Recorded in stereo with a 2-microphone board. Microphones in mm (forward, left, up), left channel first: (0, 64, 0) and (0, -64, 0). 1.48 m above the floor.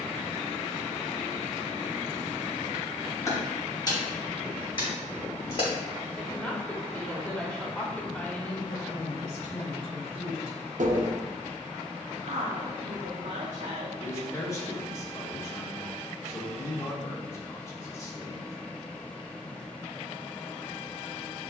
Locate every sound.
3.3 s footsteps: 25° left (ahead or behind), 2.5 m; by 5.7 s 45° left (ahead or behind), 3.5 m
6.2 s a woman speaking: 10° left (ahead or behind), 2 m
8.7 s a woman speaking: 85° left, 2 m
10.8 s tapping: 70° right (ahead or behind), 0.7 m
12.2 s a woman speaking: 70° right (ahead or behind), 1.0 m
14.0 s a man speaking: 25° left (ahead or behind), 1.7 m